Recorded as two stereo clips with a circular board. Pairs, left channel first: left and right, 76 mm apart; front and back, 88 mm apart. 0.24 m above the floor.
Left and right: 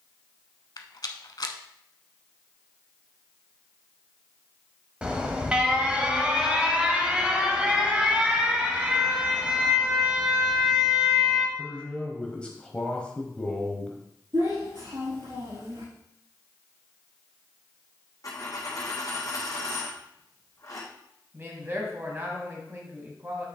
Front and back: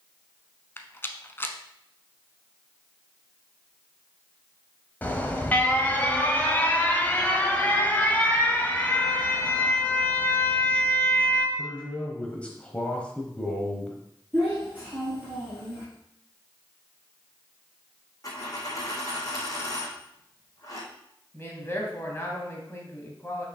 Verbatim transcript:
Persia with its cloth of gold. Men therefore not only cling to equality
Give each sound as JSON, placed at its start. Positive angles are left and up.
{"t": 0.8, "sound": "a rattle", "azimuth_deg": 65, "distance_m": 0.6}
{"t": 5.0, "sound": "an alarm", "azimuth_deg": -35, "distance_m": 0.9}
{"t": 11.6, "sound": "a man speaking", "azimuth_deg": 50, "distance_m": 0.9}
{"t": 14.3, "sound": "a child speaking", "azimuth_deg": -105, "distance_m": 3.0}
{"t": 18.2, "sound": "a dropped coin", "azimuth_deg": 50, "distance_m": 1.9}
{"t": 21.3, "sound": "a man speaking", "azimuth_deg": -45, "distance_m": 1.4}